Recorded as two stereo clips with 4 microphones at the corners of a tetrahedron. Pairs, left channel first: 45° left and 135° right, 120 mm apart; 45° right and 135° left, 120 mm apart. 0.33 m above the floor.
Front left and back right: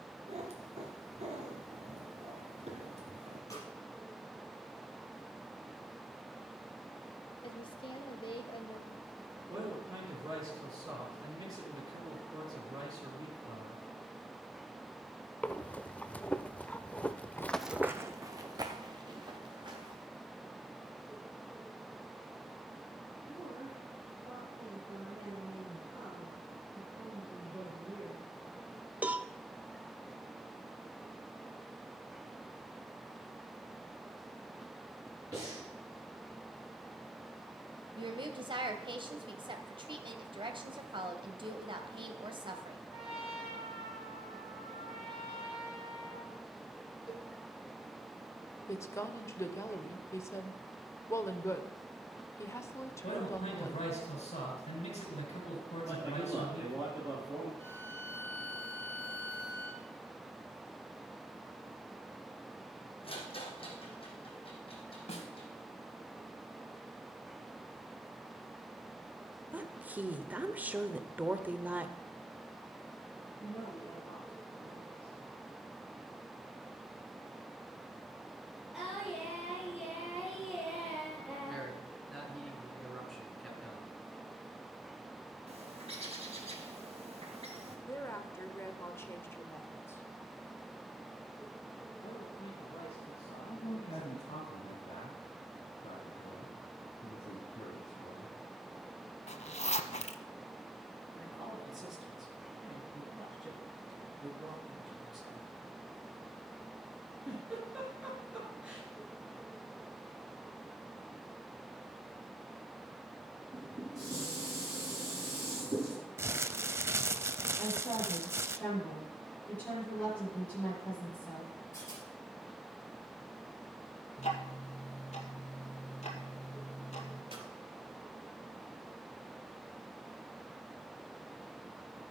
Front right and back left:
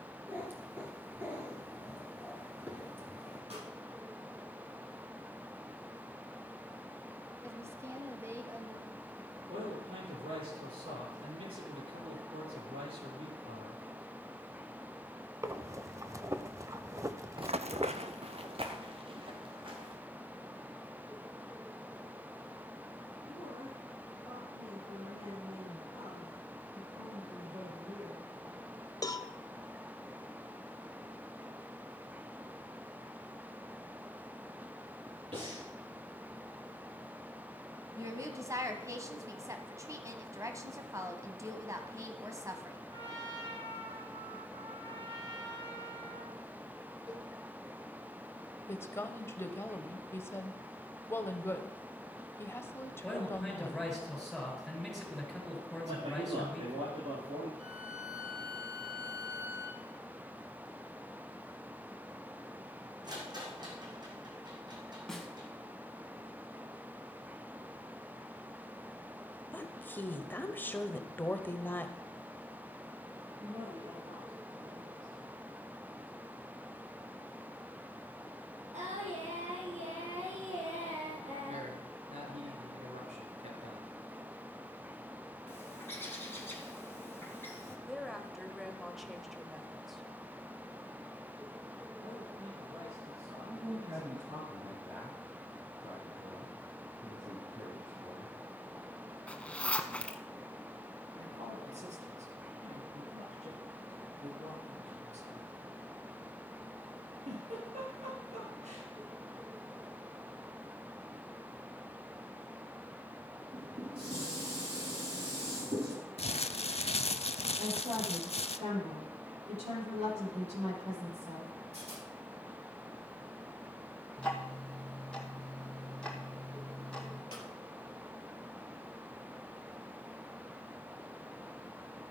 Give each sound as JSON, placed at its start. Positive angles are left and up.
{"t": 0.3, "sound": "a cat meowing", "azimuth_deg": -155, "distance_m": 2.5}
{"t": 3.5, "sound": "a snare drum", "azimuth_deg": 105, "distance_m": 5.0}
{"t": 7.4, "sound": "a woman speaking", "azimuth_deg": 70, "distance_m": 1.6}
{"t": 9.5, "sound": "a man speaking", "azimuth_deg": 170, "distance_m": 8.0}
{"t": 15.4, "sound": "breathing", "azimuth_deg": 115, "distance_m": 0.6}
{"t": 17.4, "sound": "running footsteps", "azimuth_deg": 105, "distance_m": 0.5}
{"t": 23.3, "sound": "a woman speaking", "azimuth_deg": 145, "distance_m": 6.5}
{"t": 29.0, "sound": "a cowbell", "azimuth_deg": -65, "distance_m": 0.6}
{"t": 35.3, "sound": "breathing", "azimuth_deg": 165, "distance_m": 7.5}
{"t": 38.0, "sound": "a woman speaking", "azimuth_deg": -170, "distance_m": 1.6}
{"t": 42.9, "sound": "a trumpet", "azimuth_deg": 140, "distance_m": 9.5}
{"t": 47.1, "sound": "a cowbell", "azimuth_deg": 100, "distance_m": 6.0}
{"t": 48.7, "sound": "a woman speaking", "azimuth_deg": 5, "distance_m": 1.1}
{"t": 53.0, "sound": "a man speaking", "azimuth_deg": 45, "distance_m": 5.5}
{"t": 55.9, "sound": "a man speaking", "azimuth_deg": 155, "distance_m": 9.0}
{"t": 57.6, "sound": "a violin", "azimuth_deg": 120, "distance_m": 9.0}
{"t": 63.0, "sound": "a rattle", "azimuth_deg": 80, "distance_m": 3.5}
{"t": 65.1, "sound": "a snare drum", "azimuth_deg": 40, "distance_m": 1.8}
{"t": 69.5, "sound": "a woman speaking", "azimuth_deg": -85, "distance_m": 1.0}
{"t": 73.4, "sound": "a woman speaking", "azimuth_deg": 105, "distance_m": 5.5}
{"t": 78.7, "sound": "singing", "azimuth_deg": 140, "distance_m": 4.5}
{"t": 81.5, "sound": "a man speaking", "azimuth_deg": 135, "distance_m": 3.5}
{"t": 85.5, "sound": "a bird", "azimuth_deg": -115, "distance_m": 2.5}
{"t": 87.9, "sound": "a woman speaking", "azimuth_deg": 50, "distance_m": 1.3}
{"t": 92.0, "sound": "a man speaking", "azimuth_deg": 105, "distance_m": 3.5}
{"t": 93.4, "sound": "a man speaking", "azimuth_deg": 80, "distance_m": 3.5}
{"t": 99.3, "sound": "a zipper", "azimuth_deg": 35, "distance_m": 0.9}
{"t": 101.2, "sound": "a woman speaking", "azimuth_deg": 140, "distance_m": 5.0}
{"t": 107.2, "sound": "a giggle", "azimuth_deg": 145, "distance_m": 4.5}
{"t": 113.5, "sound": "dishes clattering", "azimuth_deg": 165, "distance_m": 8.0}
{"t": 116.2, "sound": "crumpling", "azimuth_deg": -65, "distance_m": 0.5}
{"t": 117.6, "sound": "a woman speaking", "azimuth_deg": 125, "distance_m": 8.5}
{"t": 121.7, "sound": "a rattle", "azimuth_deg": 110, "distance_m": 9.0}
{"t": 124.2, "sound": "ticking", "azimuth_deg": 35, "distance_m": 1.9}
{"t": 127.3, "sound": "a snare drum", "azimuth_deg": -95, "distance_m": 3.0}